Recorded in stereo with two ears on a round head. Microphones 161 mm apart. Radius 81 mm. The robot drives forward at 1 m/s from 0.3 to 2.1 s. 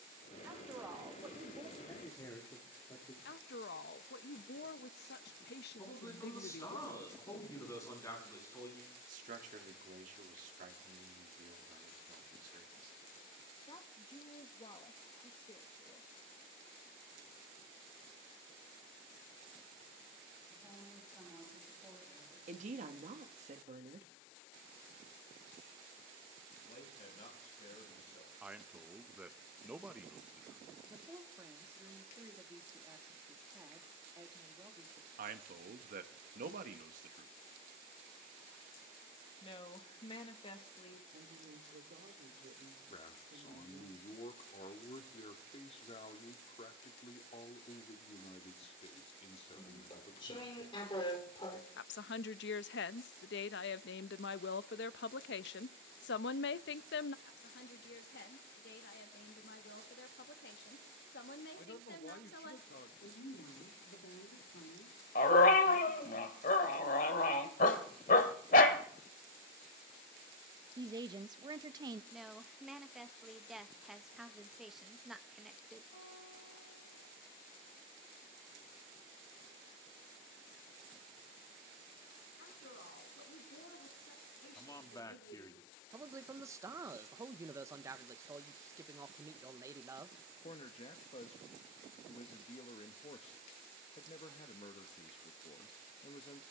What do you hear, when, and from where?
0.4 s a woman speaking: 15° right (ahead or behind), 5.5 m; by 1.7 s 20° right (ahead or behind), 4.5 m
1.8 s a man speaking: 20° left (ahead or behind), 2.5 m; by 3.1 s 25° left (ahead or behind), 2 m
3.2 s a woman speaking: 60° left (ahead or behind), 0.7 m
5.8 s a man speaking: 20° left (ahead or behind), 9 m
9.1 s a man speaking: 45° right (ahead or behind), 2.5 m
13.7 s a woman speaking: 30° left (ahead or behind), 0.9 m
20.5 s a woman speaking: 5° right (ahead or behind), 7.5 m
22.5 s a woman speaking: 40° right (ahead or behind), 1.5 m
26.7 s a man speaking: 45° left (ahead or behind), 6 m
28.4 s a man speaking: 5° right (ahead or behind), 0.7 m
30.9 s a woman speaking: 15° right (ahead or behind), 1.7 m
35.2 s a man speaking: 50° right (ahead or behind), 1.3 m
39.4 s a woman speaking: 30° left (ahead or behind), 1.5 m
41.1 s a woman speaking: 50° right (ahead or behind), 2 m
42.9 s a man speaking: 35° left (ahead or behind), 1.7 m
49.5 s chewing: 30° left (ahead or behind), 2.5 m
51.8 s a woman speaking: 65° left (ahead or behind), 0.5 m
57.2 s a woman speaking: 60° left (ahead or behind), 1.8 m
61.6 s a man speaking: 55° left (ahead or behind), 1.4 m
63.0 s a woman speaking: 75° left (ahead or behind), 1.8 m
65.2 s a dog barking: 45° left (ahead or behind), 1.7 m
70.8 s a woman speaking: 20° right (ahead or behind), 0.7 m
72.1 s a woman speaking: centre (ahead or behind), 0.9 m
75.9 s a guitar: 50° left (ahead or behind), 5.5 m
82.4 s a woman speaking: 70° left (ahead or behind), 8.5 m
84.5 s a man speaking: 20° left (ahead or behind), 1.3 m
85.9 s a man speaking: 15° right (ahead or behind), 0.5 m
90.4 s a man speaking: 35° left (ahead or behind), 0.9 m